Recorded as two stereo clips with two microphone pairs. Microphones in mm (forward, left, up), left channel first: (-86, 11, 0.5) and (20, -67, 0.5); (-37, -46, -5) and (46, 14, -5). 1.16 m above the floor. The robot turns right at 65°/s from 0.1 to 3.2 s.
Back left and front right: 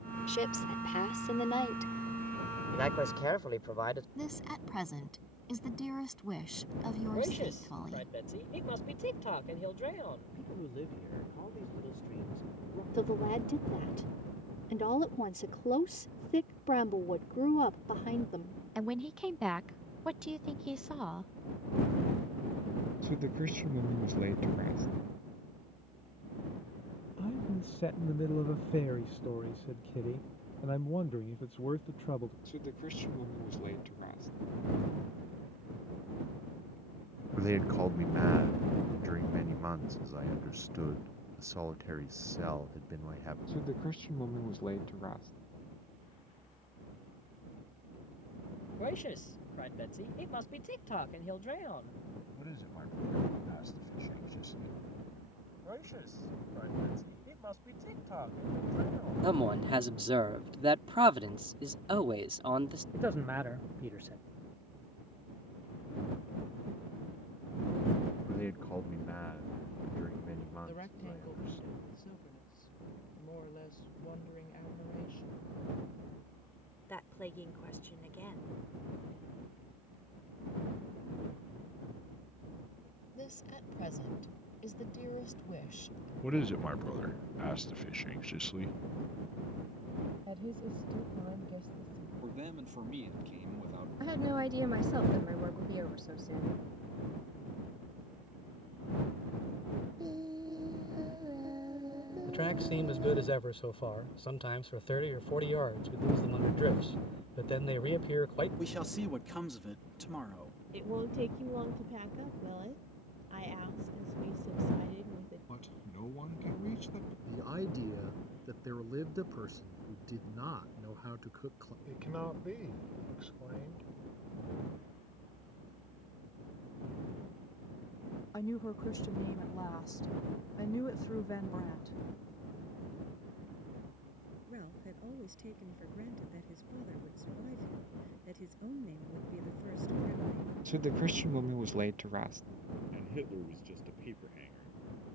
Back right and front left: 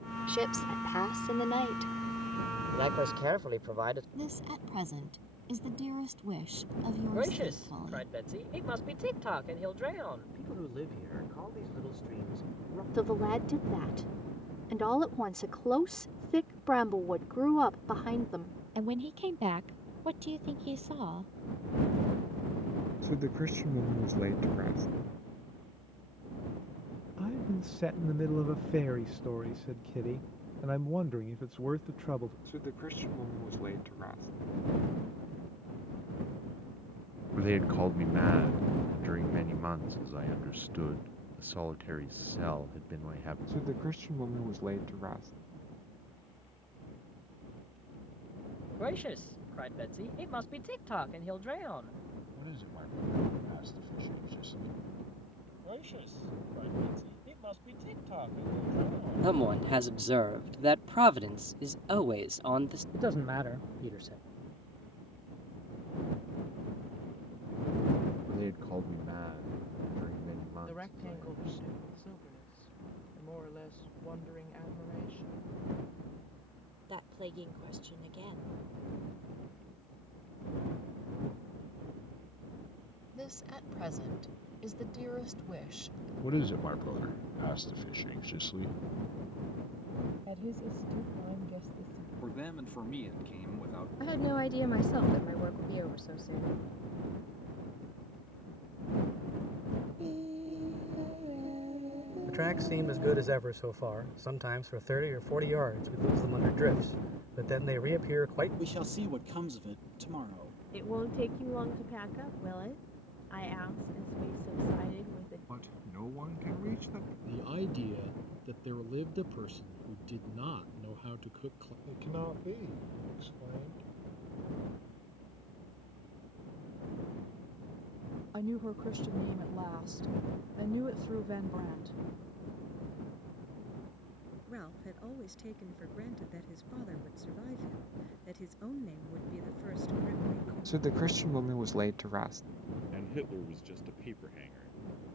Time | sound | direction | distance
0.3 | a woman speaking | 110° left | ?
2.7 | a man speaking | 55° left | ?
4.2 | a woman speaking | 55° left | ?
7.1 | a man speaking | 115° left | ?
10.3 | a man speaking | 130° left | ?
12.9 | a woman speaking | 135° left | ?
18.8 | a woman speaking | 50° left | ?
23.0 | a man speaking | 30° right | ?
27.2 | a man speaking | 120° left | ?
32.5 | a man speaking | 150° left | ?
37.4 | a man speaking | 10° right | ?
43.5 | a man speaking | 95° left | ?
48.8 | a man speaking | 140° left | ?
52.4 | a man speaking | 80° left | ?
55.6 | a man speaking | 30° left | ?
59.2 | a man speaking | 10° left | ?
62.9 | a man speaking | 25° left | ?
68.3 | a man speaking | 70° left | ?
70.6 | a woman speaking | 140° left | ?
76.9 | a woman speaking | 70° left | ?
83.1 | a woman speaking | 120° left | ?
86.2 | a man speaking | 135° right | ?
90.3 | a woman speaking | 15° left | ?
92.2 | a man speaking | 65° right | ?
94.0 | a woman speaking | 95° right | ?
100.0 | singing | 25° left | ?
102.3 | a man speaking | 95° left | ?
108.6 | a man speaking | 50° left | ?
110.7 | a woman speaking | 70° right | ?
115.5 | a man speaking | 105° left | ?
117.3 | a man speaking | 30° left | ?
121.8 | a man speaking | 45° left | ?
128.3 | a woman speaking | 80° left | ?
134.5 | a woman speaking | 50° right | ?
140.7 | a man speaking | 20° right | ?
142.9 | a man speaking | 45° right | ?